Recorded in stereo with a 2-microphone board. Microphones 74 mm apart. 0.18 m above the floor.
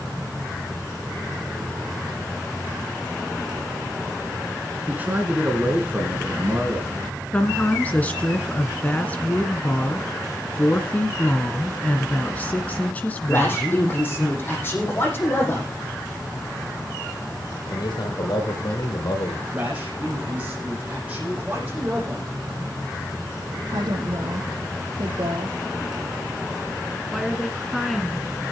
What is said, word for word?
He tried to get away from it with Marla. Sometimes a strip of fast wood bark, four feet long and about six inches wide. Rashly concealed action quite another. And is not the love of money the mother? Rashly concealed action quite another. I don't know, said Belle. Why are they crying?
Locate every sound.
4.9 s a man speaking: 25° right (ahead or behind), 2 m
7.3 s a woman speaking: 20° left (ahead or behind), 1.7 m
13.3 s a man speaking: 30° left (ahead or behind), 7.5 m
17.7 s a man speaking: 75° left (ahead or behind), 4.5 m
19.5 s a man speaking: 20° right (ahead or behind), 8.5 m
23.7 s a woman speaking: 70° right (ahead or behind), 4.5 m
27.1 s a woman speaking: centre (ahead or behind), 1.7 m